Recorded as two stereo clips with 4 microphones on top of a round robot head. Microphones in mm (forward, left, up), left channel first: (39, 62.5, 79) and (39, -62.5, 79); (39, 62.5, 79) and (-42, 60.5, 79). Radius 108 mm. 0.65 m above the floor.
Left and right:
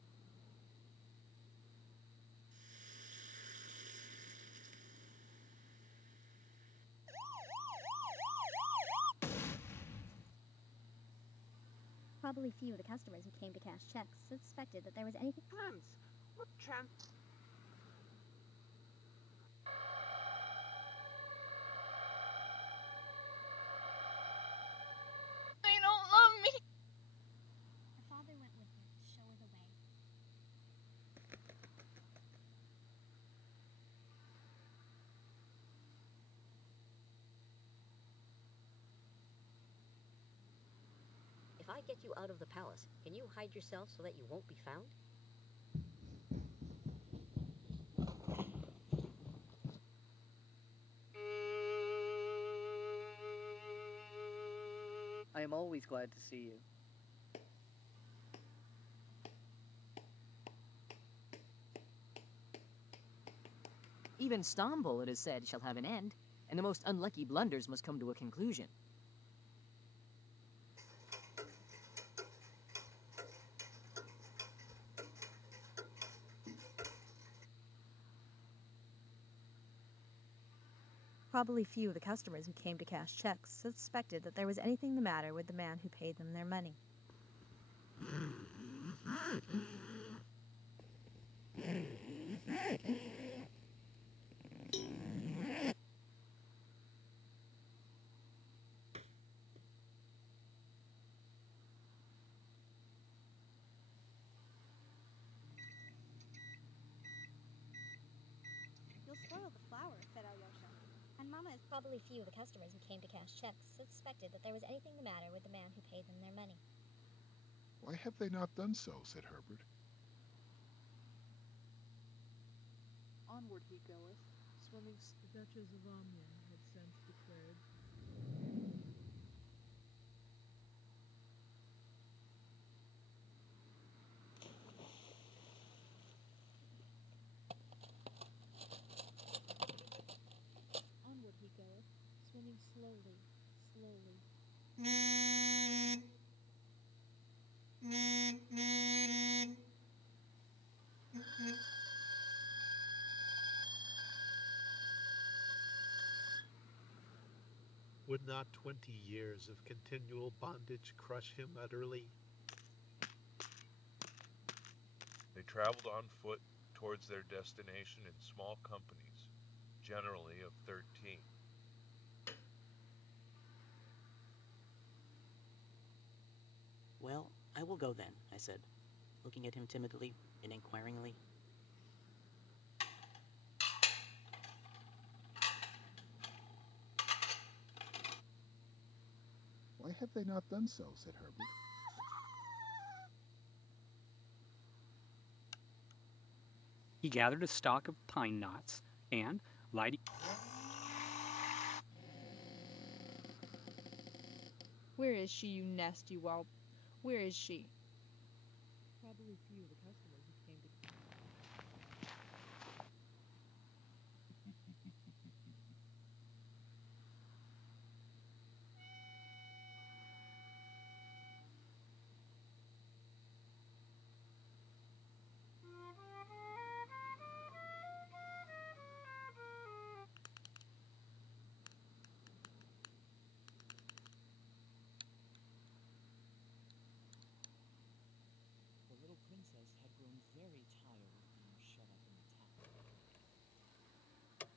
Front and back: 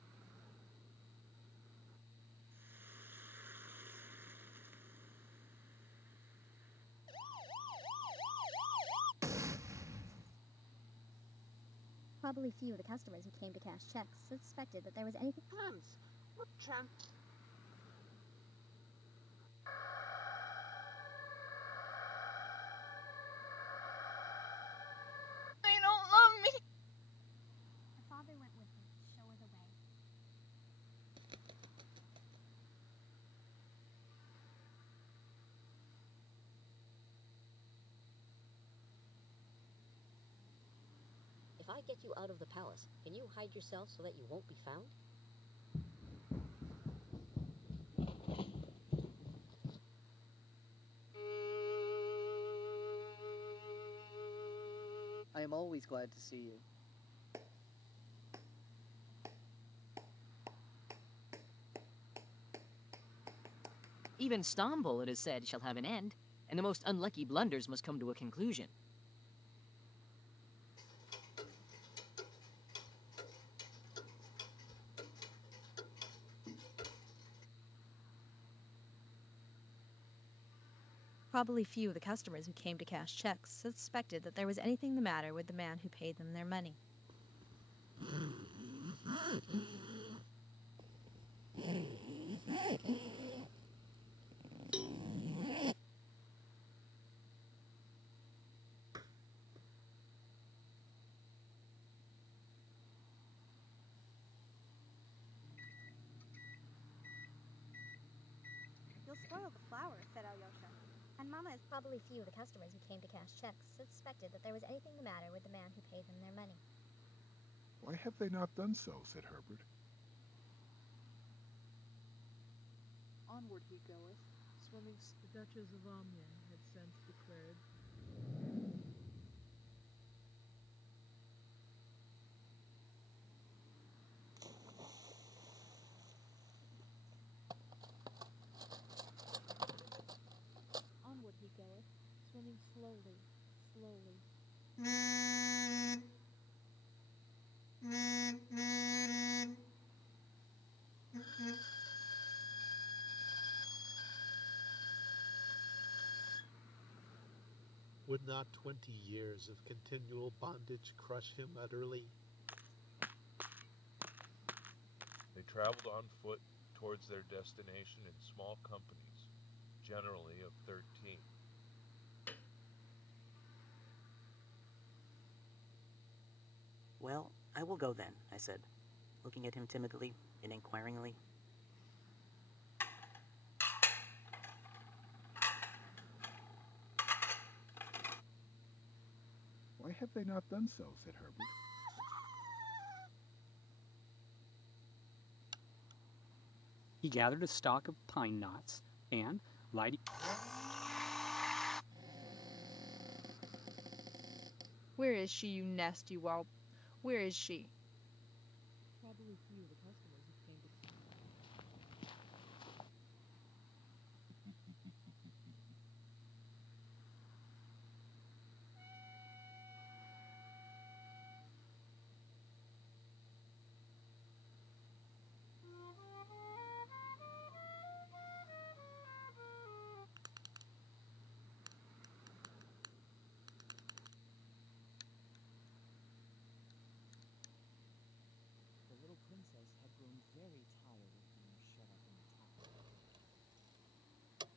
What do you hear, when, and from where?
2.5 s frying: 110° right
7.1 s a siren: 25° right; by 9.1 s 15° right
9.2 s an explosion: 155° left
12.2 s a woman speaking: 155° left
15.5 s a woman speaking: 160° left
17.0 s a camera shutter: 155° right
19.7 s an alarm: 55° right
25.6 s crying: 40° left
28.0 s a woman speaking: 70° right
31.2 s a bird: 165° right
41.6 s a woman speaking: 175° right
45.7 s running footsteps: 80° right; by 49.8 s 25° left
51.1 s a violin: straight ahead
55.3 s a man speaking: 15° left
57.3 s a clap: 130° left
64.2 s a man speaking: 75° left
70.8 s ticking: 25° right
76.5 s knocking: 70° right
81.3 s a woman speaking: 90° right
87.1 s a zipper: 175° left
90.8 s a zipper: 175° left
94.7 s a cowbell: 105° left
98.9 s a door slam: 130° right
105.4 s a microwave: 70° right
109.1 s a woman speaking: 125° left
111.7 s a woman speaking: 55° right
117.8 s a man speaking: 175° left
123.3 s a woman speaking: 35° left
125.2 s a woman speaking: 80° left
127.7 s a whoosh: 80° right
134.4 s a splash: 145° left
137.5 s cutlery clinking: 130° right
141.0 s a woman speaking: 100° right
144.8 s a car horn: 60° right
151.2 s a violin: 35° right
158.1 s a man speaking: 175° left
162.5 s a dropped coin: 115° left
165.3 s a man speaking: straight ahead
172.3 s a piano: 40° left
177.0 s a man speaking: 125° left
182.8 s dishes clattering: 60° left
189.8 s a man speaking: 55° right
191.4 s laughter: 145° right
195.5 s a crack: 155° left
197.0 s a man speaking: 5° left
200.1 s a blender: 85° left
201.9 s a cupboard door: 150° left
205.0 s a woman speaking: 100° left
209.0 s a woman speaking: 170° right
210.8 s footsteps: 10° right; by 212.9 s 10° left
214.3 s laughter: 155° left
218.8 s a trumpet: 115° right
225.6 s a flute: 5° left
230.2 s tapping: 150° left
235.0 s a crack: 45° right
238.9 s a man speaking: 60° right
242.6 s keys jangling: 170° left